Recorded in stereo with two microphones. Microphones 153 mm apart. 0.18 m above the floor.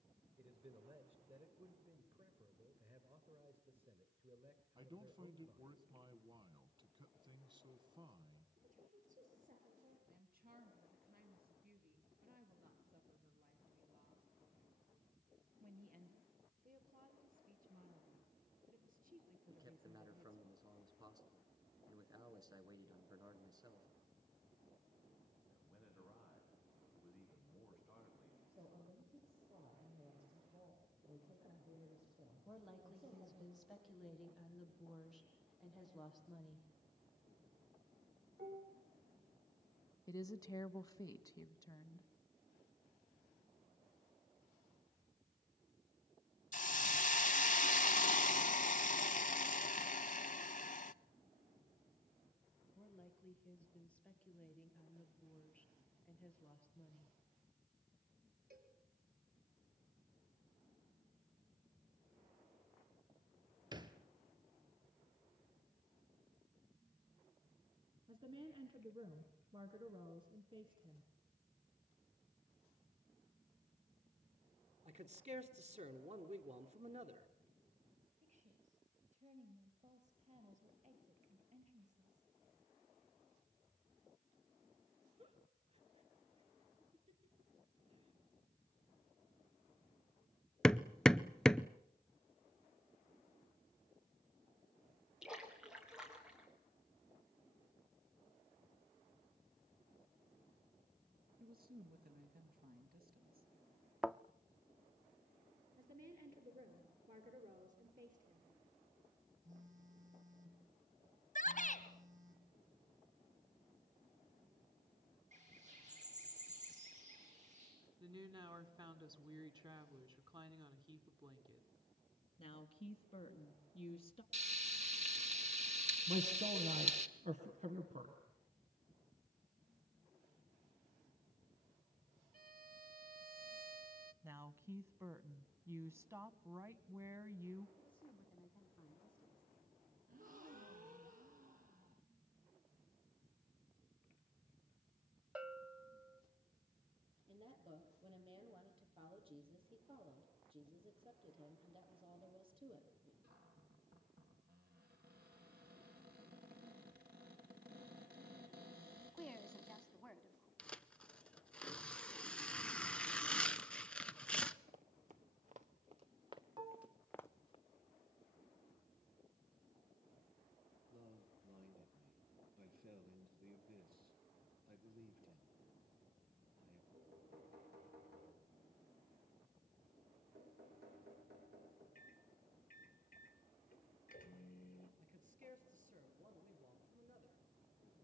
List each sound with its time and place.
0.4 s a man speaking: 35° right (ahead or behind), 2 m
4.8 s a man speaking: 30° right (ahead or behind), 1.7 m
8.6 s a woman speaking: 55° right (ahead or behind), 8 m
10.1 s a woman speaking: 70° right (ahead or behind), 4.5 m
15.6 s a woman speaking: 60° right (ahead or behind), 3 m
19.5 s a man speaking: 25° right (ahead or behind), 2.5 m
25.5 s a man speaking: centre (ahead or behind), 8 m
28.5 s a woman speaking: 35° right (ahead or behind), 8.5 m
32.5 s a woman speaking: centre (ahead or behind), 7.5 m
38.4 s dishes clattering: 75° right (ahead or behind), 10 m
40.1 s a woman speaking: 25° left (ahead or behind), 1.1 m
46.5 s a hiss: 55° left (ahead or behind), 0.5 m
52.8 s a woman speaking: 10° left (ahead or behind), 4.5 m
58.5 s a cowbell: 65° right (ahead or behind), 4.5 m
63.7 s a thud: 25° right (ahead or behind), 1.6 m
68.1 s a woman speaking: 30° right (ahead or behind), 2.5 m
74.8 s a man speaking: 45° right (ahead or behind), 2 m
78.2 s a woman speaking: 45° right (ahead or behind), 3 m
85.2 s a giggle: 40° right (ahead or behind), 2.5 m
90.6 s hammering: 5° left (ahead or behind), 0.6 m
95.2 s a splash: 5° right (ahead or behind), 5 m
101.4 s a woman speaking: 70° right (ahead or behind), 3.5 m
104.0 s a thud: 5° right (ahead or behind), 0.8 m
105.8 s a woman speaking: 55° right (ahead or behind), 4 m
109.4 s a phone buzzing: 50° right (ahead or behind), 4.5 m
111.3 s a shout: 55° left (ahead or behind), 2 m
115.3 s a bird: 45° right (ahead or behind), 6.5 m
118.0 s a woman speaking: 30° right (ahead or behind), 2.0 m
122.4 s a woman speaking: 35° left (ahead or behind), 3 m
124.3 s frying: 45° right (ahead or behind), 1.5 m
126.1 s a man speaking: 45° right (ahead or behind), 2.0 m
132.3 s a violin: 70° right (ahead or behind), 0.6 m
134.2 s a woman speaking: 15° right (ahead or behind), 1.0 m
137.8 s a woman speaking: 10° left (ahead or behind), 6.5 m
140.1 s a gasp: 60° right (ahead or behind), 2.5 m
145.3 s a bell: 5° right (ahead or behind), 0.5 m
147.3 s a woman speaking: 35° right (ahead or behind), 5 m
153.2 s a cupboard door: 80° right, 4.5 m
159.1 s a woman speaking: 5° left (ahead or behind), 1.4 m
160.6 s tearing paper: 5° left (ahead or behind), 0.6 m
164.7 s running footsteps: 55° right (ahead or behind), 2.5 m; by 167.6 s 35° left (ahead or behind), 0.9 m
166.6 s dishes clattering: 30° right (ahead or behind), 0.7 m
170.9 s a man speaking: 65° right (ahead or behind), 3.5 m
176.9 s knocking: 80° right, 9.5 m
181.9 s a microwave: 55° left (ahead or behind), 3 m
185.0 s a man speaking: 50° right (ahead or behind), 4 m